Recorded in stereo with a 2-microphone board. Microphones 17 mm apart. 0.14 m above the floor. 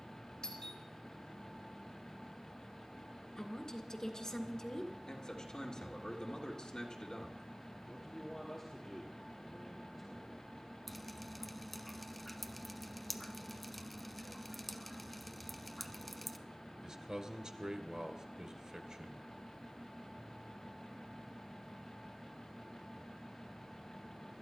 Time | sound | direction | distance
0.4 | a doorbell | 55° left (ahead or behind) | 3 m
3.4 | a woman speaking | 40° left (ahead or behind) | 1.9 m
5.1 | a man speaking | 45° left (ahead or behind) | 3 m
7.9 | a man speaking | 15° left (ahead or behind) | 3.5 m
10.9 | dripping | 5° left (ahead or behind) | 0.8 m
16.8 | a man speaking | 45° right (ahead or behind) | 1.8 m